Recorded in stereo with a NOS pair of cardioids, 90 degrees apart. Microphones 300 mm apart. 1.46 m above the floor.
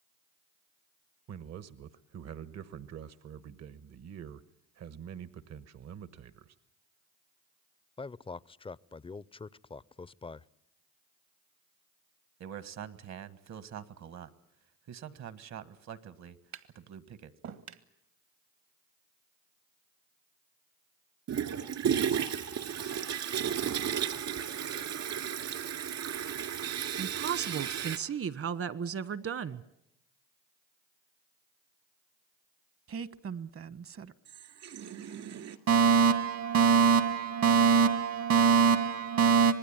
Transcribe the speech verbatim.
Queen Elizabeth, who had a different dress for every day in the year, has many potential imitators. Five o'clock struck by the old church clock close by. They were a sun-tanned, philosophical lot, who sometimes shot reflectively at the blue picket. Impossible to conceive how that was ever done. Take them then, said her.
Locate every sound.
1.3 s a man speaking: 60° right, 1.2 m
8.0 s a man speaking: 20° left, 0.6 m
12.4 s a man speaking: 65° right, 1.6 m
16.5 s tapping: 70° right, 1.7 m
21.3 s a toilet flushing: 65° right, 2 m
27.0 s a woman speaking: 50° right, 1.3 m
32.9 s a woman speaking: 50° right, 1.2 m
34.2 s a running tap: 65° right, 2 m
35.7 s a fire alarm: 70° right, 2 m